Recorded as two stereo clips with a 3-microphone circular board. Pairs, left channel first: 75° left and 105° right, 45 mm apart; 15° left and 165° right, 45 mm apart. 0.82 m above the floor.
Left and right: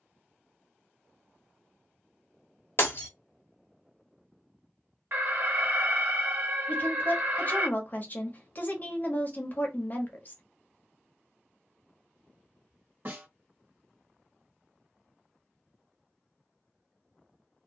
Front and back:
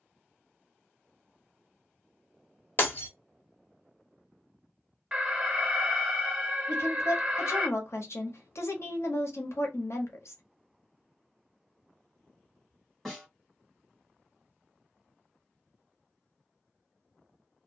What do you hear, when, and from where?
2.8 s breaking glass: 50° left, 0.9 m
5.1 s an alarm: 95° right, 0.9 m
6.7 s a woman speaking: 25° left, 1.0 m
13.1 s a snare drum: 70° right, 1.7 m